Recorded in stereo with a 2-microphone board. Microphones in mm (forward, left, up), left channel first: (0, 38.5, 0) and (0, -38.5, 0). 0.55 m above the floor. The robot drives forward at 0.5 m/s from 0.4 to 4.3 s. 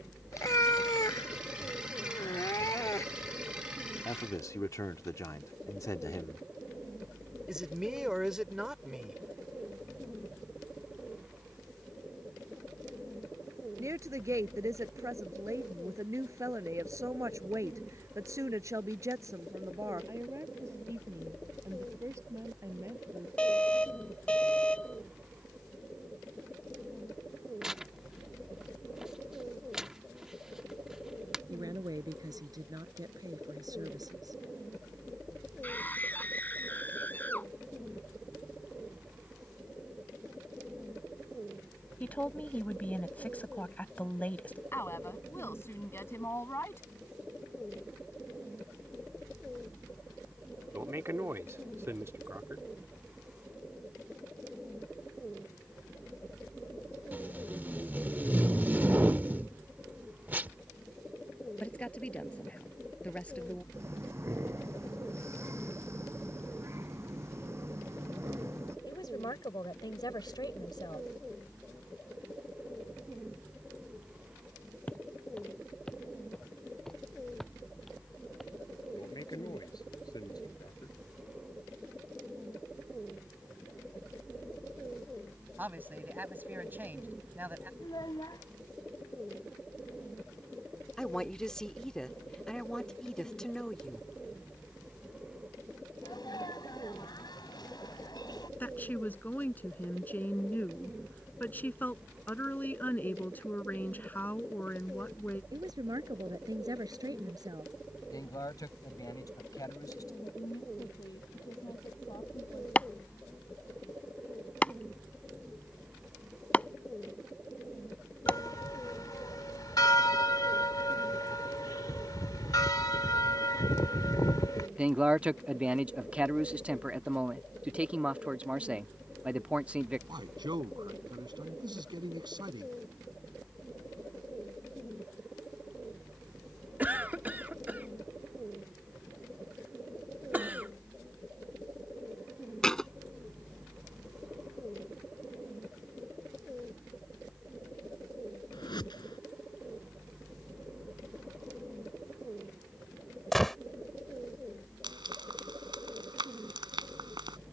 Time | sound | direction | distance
0.3 | a cat meowing | 45° left (ahead or behind) | ?
4.0 | a man speaking | 45° left (ahead or behind) | ?
7.5 | a man speaking | 10° right (ahead or behind) | ?
13.8 | a woman speaking | 40° right (ahead or behind) | ?
20.1 | a woman speaking | 40° right (ahead or behind) | ?
23.4 | an alarm | 15° left (ahead or behind) | ?
27.6 | tearing paper | 10° right (ahead or behind) | ?
31.5 | a woman speaking | 55° right (ahead or behind) | ?
35.6 | a scream | 25° left (ahead or behind) | ?
42.0 | a woman speaking | 20° left (ahead or behind) | ?
44.7 | a woman speaking | 35° left (ahead or behind) | ?
50.7 | a man speaking | 35° right (ahead or behind) | ?
57.1 | tape being pulled | 25° right (ahead or behind) | ?
61.6 | a woman speaking | 15° left (ahead or behind) | ?
63.7 | breathing | 40° right (ahead or behind) | ?
68.9 | a woman speaking | 65° left (ahead or behind) | ?
74.9 | footsteps | 20° left (ahead or behind) | ?
79.0 | a man speaking | 60° left (ahead or behind) | ?
85.6 | a man speaking | 25° right (ahead or behind) | ?
87.8 | a child speaking | 65° left (ahead or behind) | ?
91.0 | a woman speaking | 10° left (ahead or behind) | ?
96.0 | a sneeze | 65° left (ahead or behind) | ?
98.6 | a woman speaking | 25° left (ahead or behind) | ?
105.5 | a woman speaking | 55° right (ahead or behind) | ?
108.1 | a man speaking | 55° left (ahead or behind) | ?
110.2 | a woman speaking | 65° left (ahead or behind) | ?
112.8 | chopping | 20° left (ahead or behind) | ?
118.3 | a bell | 55° left (ahead or behind) | ?
124.8 | a man speaking | 15° right (ahead or behind) | ?
130.1 | a man speaking | 75° right (ahead or behind) | ?
136.8 | a cough | 25° right (ahead or behind) | ?
142.6 | a thud | 10° left (ahead or behind) | ?
148.5 | a whoosh | 80° left | ?
153.3 | a gunshot | 5° left (ahead or behind) | ?
154.8 | frying | 85° right | ?